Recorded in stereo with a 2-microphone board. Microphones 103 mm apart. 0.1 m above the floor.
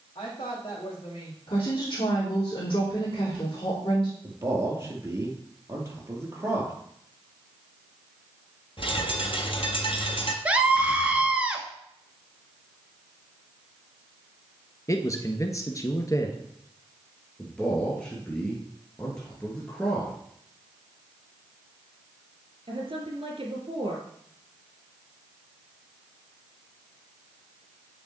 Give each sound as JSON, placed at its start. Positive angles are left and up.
{"t": 0.1, "sound": "a woman speaking", "side_deg": 50, "distance_m": 4.5}
{"t": 1.5, "sound": "a woman speaking", "side_deg": 55, "distance_m": 4.0}
{"t": 4.2, "sound": "a man speaking", "side_deg": -25, "distance_m": 2.5}
{"t": 8.8, "sound": "a bird", "side_deg": 60, "distance_m": 1.2}
{"t": 10.4, "sound": "a scream", "side_deg": -10, "distance_m": 1.1}
{"t": 14.9, "sound": "a man speaking", "side_deg": 30, "distance_m": 1.3}
{"t": 17.4, "sound": "a man speaking", "side_deg": 10, "distance_m": 2.0}
{"t": 22.7, "sound": "a woman speaking", "side_deg": -55, "distance_m": 2.5}